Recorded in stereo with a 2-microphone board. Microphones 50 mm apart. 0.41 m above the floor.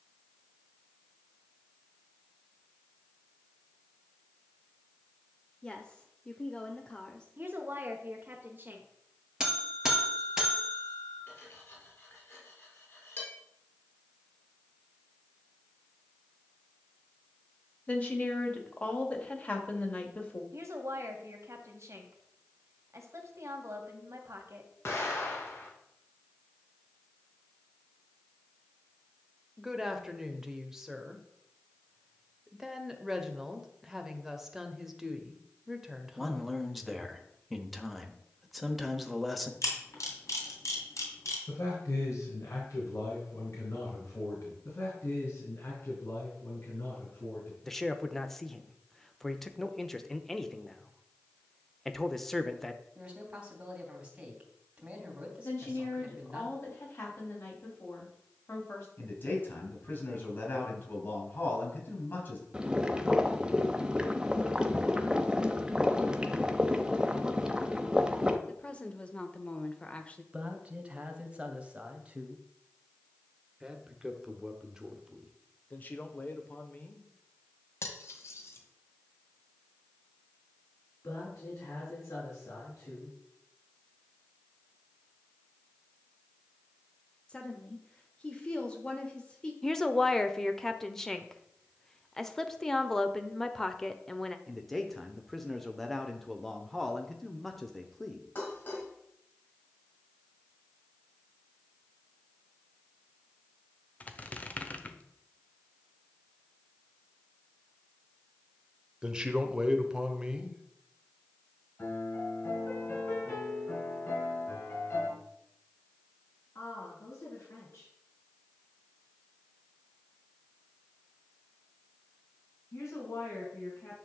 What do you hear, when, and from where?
5.6 s a woman speaking: 20° left (ahead or behind), 1.0 m
7.4 s a woman speaking: 40° right (ahead or behind), 1.1 m
9.4 s a buzzer: 10° right (ahead or behind), 2 m
11.3 s cutlery clinking: 55° left (ahead or behind), 3.5 m
17.9 s a woman speaking: 30° left (ahead or behind), 1.7 m
20.5 s a woman speaking: 60° right (ahead or behind), 1.9 m
24.9 s an explosion: 55° left (ahead or behind), 2.5 m
29.6 s a woman speaking: 5° right (ahead or behind), 1.2 m
36.2 s a man speaking: centre (ahead or behind), 1.1 m
39.6 s a camera shutter: 75° left (ahead or behind), 3 m
41.5 s a man speaking: 70° left (ahead or behind), 3 m
44.6 s a man speaking: 45° left (ahead or behind), 5 m
47.6 s a man speaking: 5° left (ahead or behind), 0.8 m
53.0 s a man speaking: 20° right (ahead or behind), 3 m
55.4 s a woman speaking: 55° left (ahead or behind), 3 m
59.0 s a man speaking: 45° left (ahead or behind), 4 m
62.5 s boiling: 15° right (ahead or behind), 0.8 m
68.5 s a woman speaking: 25° left (ahead or behind), 1.0 m
70.3 s a man speaking: 25° right (ahead or behind), 1.7 m
73.6 s a man speaking: 10° right (ahead or behind), 1.5 m
75.7 s a man speaking: 35° left (ahead or behind), 1.2 m
77.8 s cutlery clinking: 60° left (ahead or behind), 1.6 m
81.0 s a man speaking: 70° left (ahead or behind), 5.5 m
87.3 s a woman speaking: 20° left (ahead or behind), 1.2 m
89.6 s a woman speaking: 10° left (ahead or behind), 0.9 m
94.5 s a man speaking: 5° left (ahead or behind), 0.8 m
98.3 s dishes clattering: 45° left (ahead or behind), 3.5 m
104.0 s a squeak: 30° left (ahead or behind), 0.9 m
109.0 s a man speaking: 15° right (ahead or behind), 1.2 m
111.8 s a piano: 50° left (ahead or behind), 5.5 m
116.5 s a woman speaking: 70° left (ahead or behind), 5.5 m
122.7 s a woman speaking: 70° left (ahead or behind), 3.5 m